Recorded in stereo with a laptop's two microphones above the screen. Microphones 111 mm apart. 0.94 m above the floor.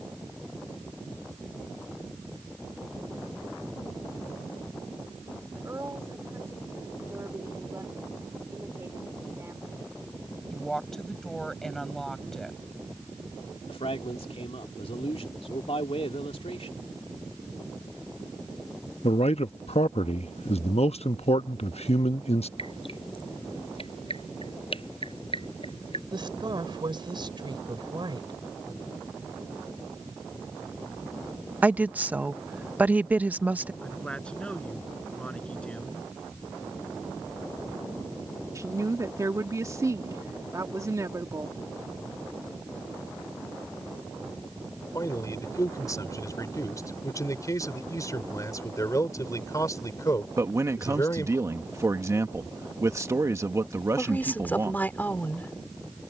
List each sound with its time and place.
5.5 s a woman speaking: 25° right (ahead or behind)
10.5 s a woman speaking: 5° left (ahead or behind)
13.7 s a man speaking: 70° left (ahead or behind)
19.0 s a man speaking: 75° left (ahead or behind)
22.6 s dripping: 60° left (ahead or behind)
26.1 s a woman speaking: 45° right (ahead or behind)
31.6 s a woman speaking: 15° right (ahead or behind)
33.8 s a man speaking: 10° left (ahead or behind)
38.5 s a woman speaking: 30° right (ahead or behind)
45.0 s a man speaking: 30° left (ahead or behind)
50.4 s a man speaking: 30° right (ahead or behind)
54.0 s a woman speaking: 15° left (ahead or behind)